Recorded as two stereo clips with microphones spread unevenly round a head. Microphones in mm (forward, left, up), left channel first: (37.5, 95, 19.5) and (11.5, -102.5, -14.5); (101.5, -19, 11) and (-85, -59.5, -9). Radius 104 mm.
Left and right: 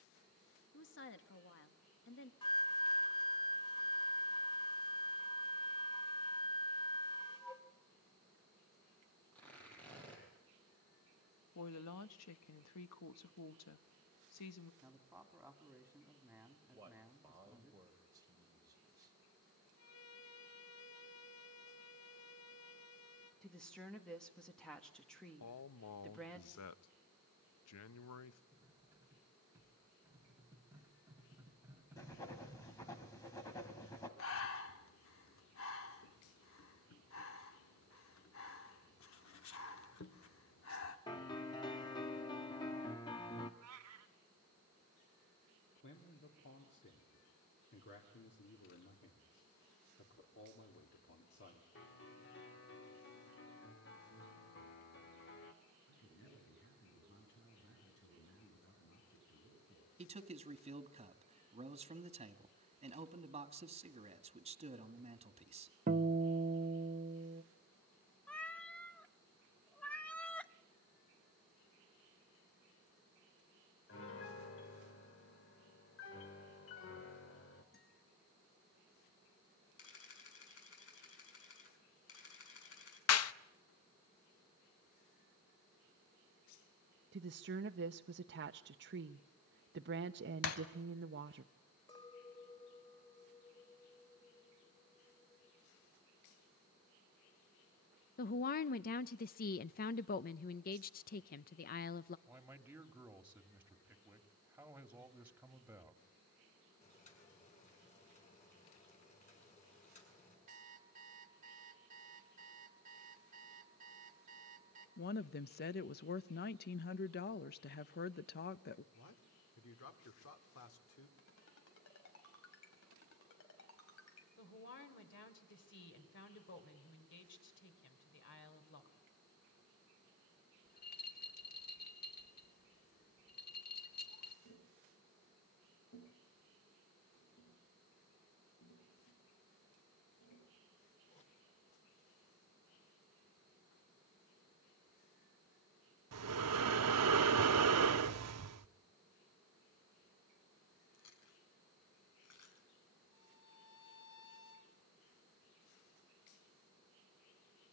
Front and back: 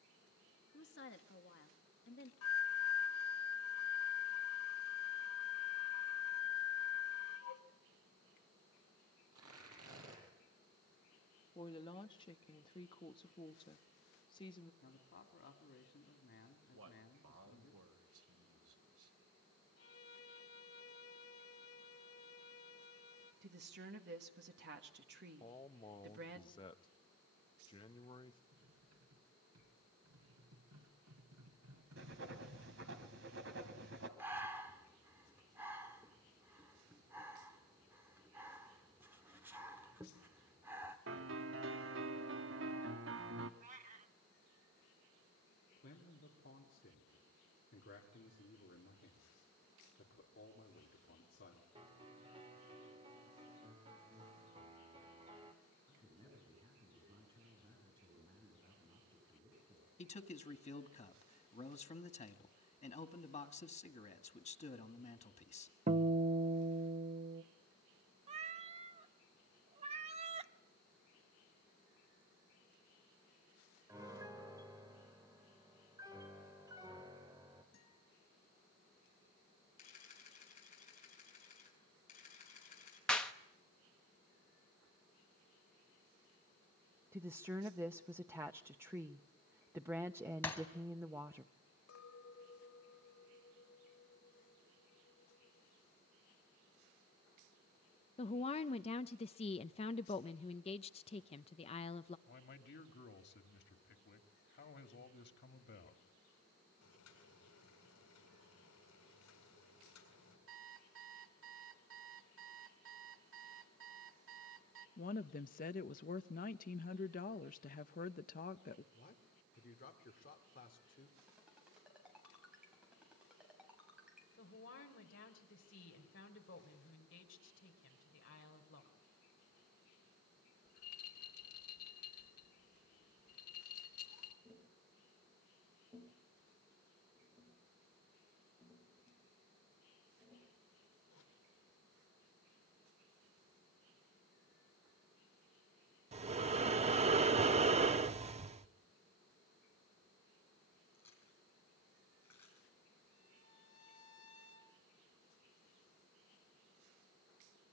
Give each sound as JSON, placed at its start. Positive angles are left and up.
{"t": 0.7, "sound": "a woman speaking", "azimuth_deg": 55, "distance_m": 1.4}
{"t": 2.4, "sound": "a flute", "azimuth_deg": 15, "distance_m": 2.5}
{"t": 9.3, "sound": "tearing paper", "azimuth_deg": 165, "distance_m": 9.0}
{"t": 11.6, "sound": "a woman speaking", "azimuth_deg": 85, "distance_m": 1.0}
{"t": 14.8, "sound": "a man speaking", "azimuth_deg": -15, "distance_m": 2.0}
{"t": 16.7, "sound": "a man speaking", "azimuth_deg": -170, "distance_m": 4.0}
{"t": 19.8, "sound": "a violin", "azimuth_deg": 60, "distance_m": 3.5}
{"t": 23.4, "sound": "a woman speaking", "azimuth_deg": 175, "distance_m": 1.6}
{"t": 25.4, "sound": "a man speaking", "azimuth_deg": 80, "distance_m": 0.7}
{"t": 28.5, "sound": "cutlery clinking", "azimuth_deg": -175, "distance_m": 3.5}
{"t": 32.0, "sound": "writing", "azimuth_deg": 155, "distance_m": 2.0}
{"t": 34.2, "sound": "breathing", "azimuth_deg": 110, "distance_m": 1.5}
{"t": 41.1, "sound": "a piano", "azimuth_deg": 155, "distance_m": 1.0}
{"t": 43.6, "sound": "a cat meowing", "azimuth_deg": -115, "distance_m": 1.8}
{"t": 45.8, "sound": "a man speaking", "azimuth_deg": 50, "distance_m": 3.0}
{"t": 51.8, "sound": "a piano", "azimuth_deg": 125, "distance_m": 2.0}
{"t": 55.9, "sound": "a man speaking", "azimuth_deg": 120, "distance_m": 8.5}
{"t": 60.0, "sound": "a man speaking", "azimuth_deg": -40, "distance_m": 1.7}
{"t": 65.9, "sound": "a guitar", "azimuth_deg": -130, "distance_m": 0.6}
{"t": 68.3, "sound": "a cat meowing", "azimuth_deg": 145, "distance_m": 0.6}
{"t": 73.9, "sound": "a piano", "azimuth_deg": 115, "distance_m": 2.5}
{"t": 77.7, "sound": "a guitar", "azimuth_deg": 40, "distance_m": 7.0}
{"t": 79.8, "sound": "a camera shutter", "azimuth_deg": 70, "distance_m": 7.5}
{"t": 83.1, "sound": "a clap", "azimuth_deg": 100, "distance_m": 0.9}
{"t": 87.1, "sound": "a woman speaking", "azimuth_deg": -95, "distance_m": 0.8}
{"t": 90.4, "sound": "breaking glass", "azimuth_deg": 90, "distance_m": 2.0}
{"t": 91.9, "sound": "a clink", "azimuth_deg": 15, "distance_m": 2.5}
{"t": 98.2, "sound": "a woman speaking", "azimuth_deg": 60, "distance_m": 0.5}
{"t": 102.3, "sound": "a man speaking", "azimuth_deg": -15, "distance_m": 2.0}
{"t": 106.8, "sound": "boiling", "azimuth_deg": 30, "distance_m": 7.5}
{"t": 110.5, "sound": "an alarm clock", "azimuth_deg": -155, "distance_m": 1.7}
{"t": 115.0, "sound": "a woman speaking", "azimuth_deg": 50, "distance_m": 0.6}
{"t": 118.9, "sound": "a man speaking", "azimuth_deg": 65, "distance_m": 2.5}
{"t": 121.2, "sound": "a ringtone", "azimuth_deg": 105, "distance_m": 5.0}
{"t": 124.4, "sound": "a woman speaking", "azimuth_deg": 50, "distance_m": 3.5}
{"t": 130.7, "sound": "a rattle", "azimuth_deg": 35, "distance_m": 3.0}
{"t": 134.4, "sound": "tapping", "azimuth_deg": 110, "distance_m": 8.0}
{"t": 141.1, "sound": "tape being pulled", "azimuth_deg": 30, "distance_m": 7.0}
{"t": 146.1, "sound": "breathing", "azimuth_deg": -110, "distance_m": 0.7}
{"t": 150.9, "sound": "chewing", "azimuth_deg": 90, "distance_m": 4.5}
{"t": 153.1, "sound": "a violin", "azimuth_deg": 75, "distance_m": 4.5}